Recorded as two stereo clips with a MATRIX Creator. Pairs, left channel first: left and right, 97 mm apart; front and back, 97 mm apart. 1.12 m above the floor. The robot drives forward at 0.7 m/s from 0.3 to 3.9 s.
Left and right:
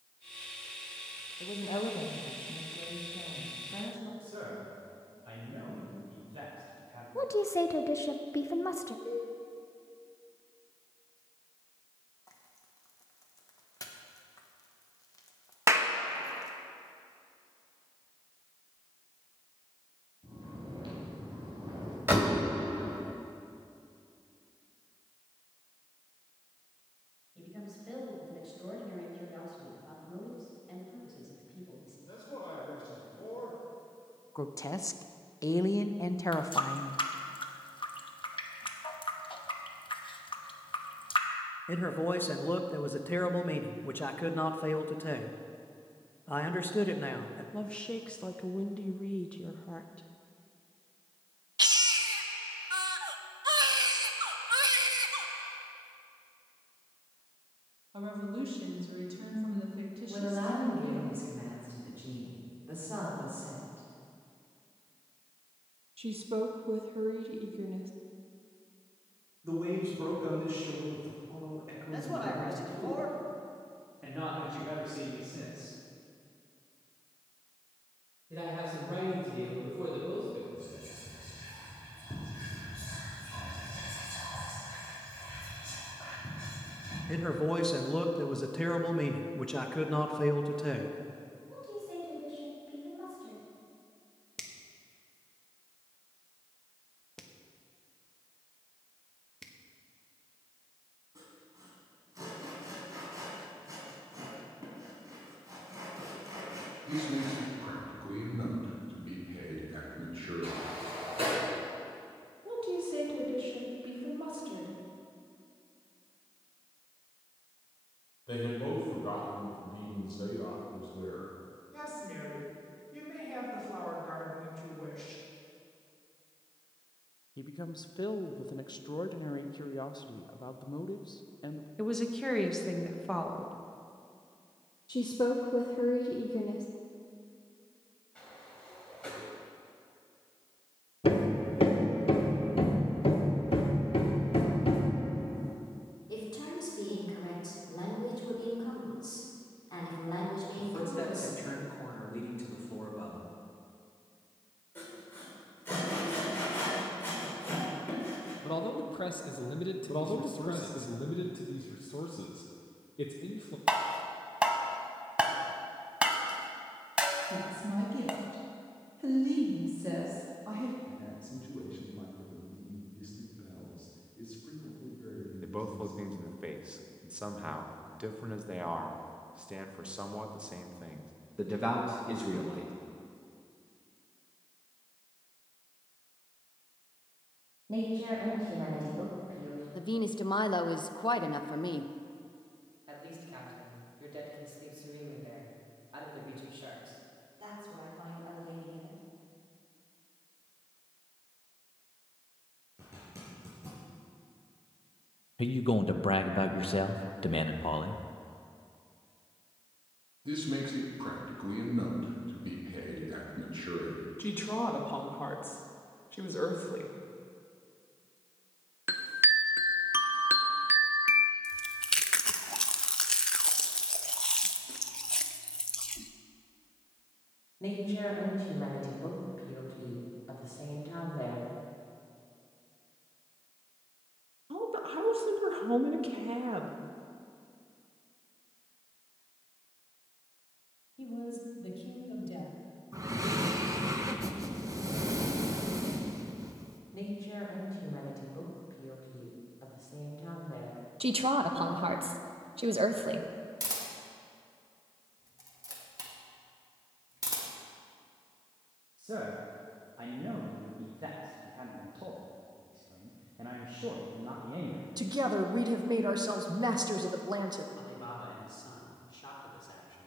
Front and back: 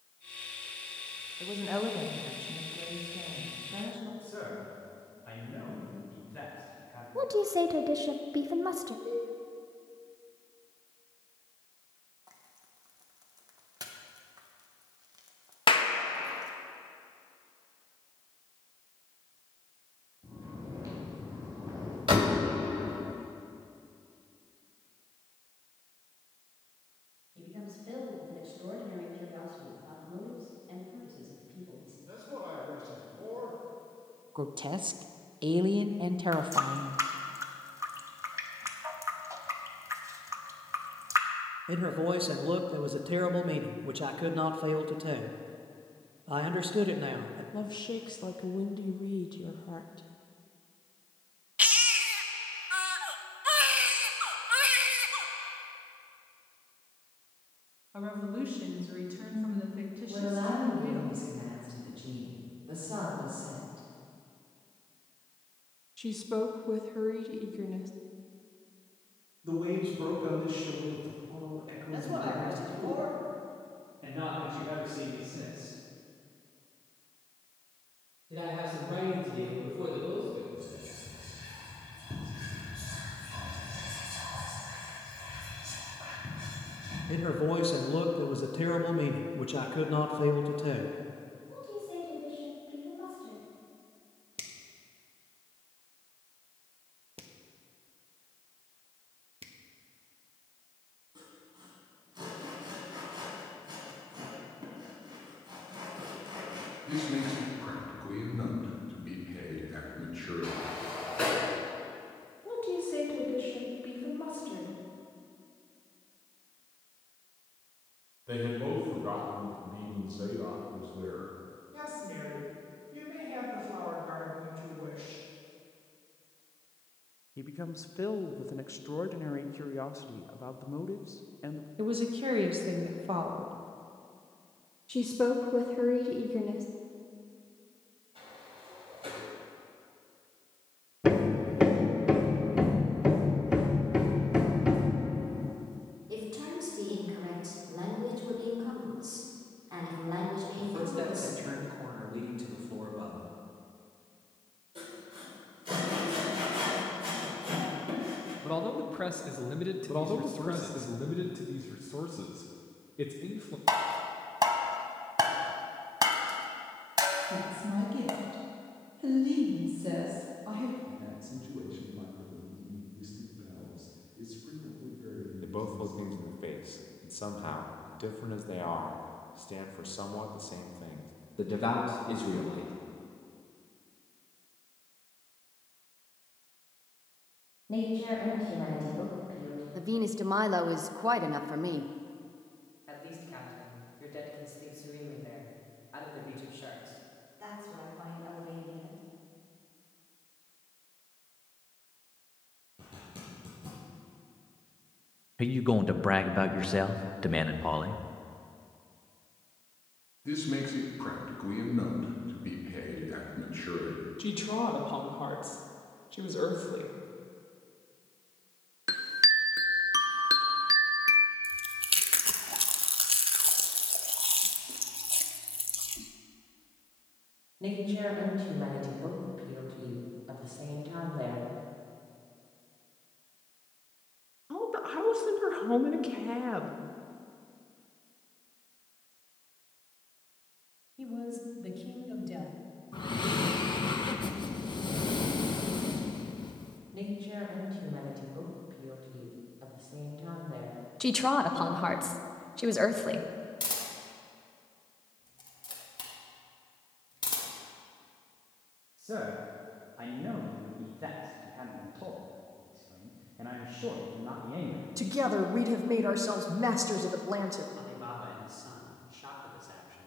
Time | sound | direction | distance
1.4 | a woman speaking | 80° left | 1.2 m
4.2 | a man speaking | 70° right | 5.5 m
7.2 | a woman speaking | 140° left | 0.6 m
9.1 | a cowbell | 165° left | 5 m
12.3 | frying | 135° left | 1.1 m
15.7 | a clap | 30° right | 1.0 m
20.2 | snoring | 125° right | 3.5 m
22.1 | a door slam | 155° right | 3.5 m
27.4 | a woman speaking | 175° right | 5 m
32.1 | a man speaking | 135° left | 5.5 m
34.4 | a woman speaking | 145° left | 0.5 m
36.3 | a running tap | 120° left | 0.9 m
41.7 | a man speaking | 160° left | 0.8 m
47.5 | a woman speaking | 15° left | 0.6 m
51.6 | a baby crying | 110° right | 0.7 m
57.9 | a woman speaking | 110° right | 2 m
60.1 | a woman speaking | 160° right | 3.5 m
66.0 | a woman speaking | 90° right | 0.9 m
69.4 | a man speaking | 150° right | 3 m
71.9 | a man speaking | 175° left | 2.5 m
74.0 | a man speaking | 170° right | 2.5 m
78.3 | a man speaking | 155° right | 4 m
80.5 | whispering | 165° left | 4 m
87.1 | a man speaking | 5° left | 0.9 m
91.5 | a woman speaking | 40° right | 5 m
94.4 | a finger snap | 175° left | 1.0 m
101.2 | sawing | 140° right | 3 m
106.9 | a man speaking | 90° right | 4 m
110.4 | a sliding door | 80° right | 4.5 m
112.5 | a woman speaking | 70° right | 3.5 m
118.3 | a man speaking | 130° left | 5 m
121.7 | a woman speaking | 175° left | 3.5 m
127.4 | a woman speaking | 55° left | 0.7 m
131.8 | a woman speaking | 175° left | 1.1 m
134.9 | a woman speaking | 80° left | 0.8 m
138.2 | a sliding door | 170° left | 3 m
141.0 | hammering | 100° left | 1.3 m
146.1 | a woman speaking | 135° left | 2.5 m
150.6 | a man speaking | 155° left | 3 m
154.8 | sawing | 160° left | 4 m
158.4 | a man speaking | 75° left | 1.1 m
159.9 | a man speaking | 75° left | 0.9 m
163.7 | tapping | 165° right | 1.3 m
167.3 | a woman speaking | 150° right | 1.6 m
170.9 | a man speaking | 165° left | 3.5 m
175.4 | a man speaking | 10° right | 1.1 m
181.4 | a man speaking | 15° right | 1.1 m
187.7 | a woman speaking | 50° right | 2 m
189.8 | a woman speaking | 125° left | 0.6 m
192.9 | a man speaking | 60° right | 3 m
197.4 | a woman speaking | 115° right | 4.5 m
202.8 | a zipper | 150° right | 5 m
205.4 | a man speaking | 80° left | 0.7 m
210.2 | a man speaking | 60° right | 1.9 m
214.2 | a woman speaking | 20° left | 1.4 m
218.9 | a chime | 145° right | 0.7 m
221.4 | chewing | 170° left | 0.6 m
227.6 | a woman speaking | 150° left | 3 m
234.5 | a woman speaking | 100° right | 1.0 m
241.0 | a woman speaking | 90° left | 2 m
242.9 | breathing | 35° right | 0.8 m
246.9 | a woman speaking | 145° left | 3 m
251.0 | a woman speaking | 85° right | 0.8 m
253.6 | a camera shutter | 40° right | 1.9 m
259.0 | a man speaking | 130° right | 1.2 m
265.0 | a woman speaking | 130° right | 1.0 m
267.8 | a man speaking | 130° left | 3 m